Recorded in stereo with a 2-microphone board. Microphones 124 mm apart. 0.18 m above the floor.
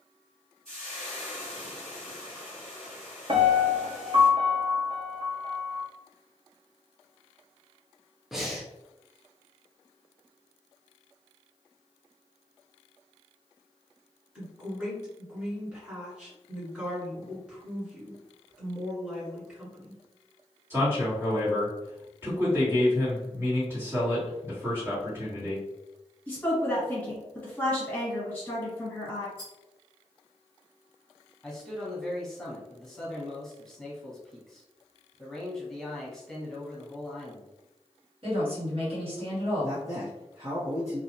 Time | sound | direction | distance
0.7 | frying | 5° left (ahead or behind) | 1.9 m
3.3 | a piano | 50° right (ahead or behind) | 0.6 m
8.3 | breathing | centre (ahead or behind) | 0.7 m
14.3 | a woman speaking | 5° right (ahead or behind) | 1.8 m
20.7 | a man speaking | 20° right (ahead or behind) | 1.8 m
26.3 | a woman speaking | 10° left (ahead or behind) | 1.5 m
29.4 | a rattle | 20° left (ahead or behind) | 1.9 m
31.4 | a man speaking | 5° left (ahead or behind) | 1.1 m
38.2 | a woman speaking | 50° right (ahead or behind) | 1.7 m
39.6 | a man speaking | 30° right (ahead or behind) | 1.2 m